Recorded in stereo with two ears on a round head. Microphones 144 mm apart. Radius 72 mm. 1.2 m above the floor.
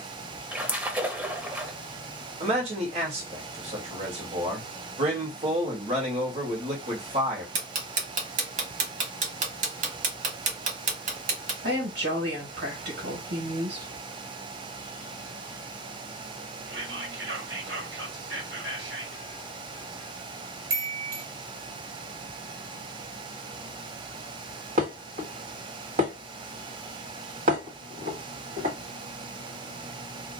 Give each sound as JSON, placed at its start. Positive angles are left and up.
{"t": 0.5, "sound": "a splash", "side_deg": -10, "distance_m": 0.5}
{"t": 2.4, "sound": "a man speaking", "side_deg": -45, "distance_m": 1.4}
{"t": 7.5, "sound": "ticking", "side_deg": -45, "distance_m": 1.0}
{"t": 11.6, "sound": "a woman speaking", "side_deg": -70, "distance_m": 1.5}
{"t": 16.7, "sound": "whispering", "side_deg": -75, "distance_m": 1.4}
{"t": 20.7, "sound": "a chime", "side_deg": -55, "distance_m": 1.8}
{"t": 24.8, "sound": "dishes clattering", "side_deg": -50, "distance_m": 1.5}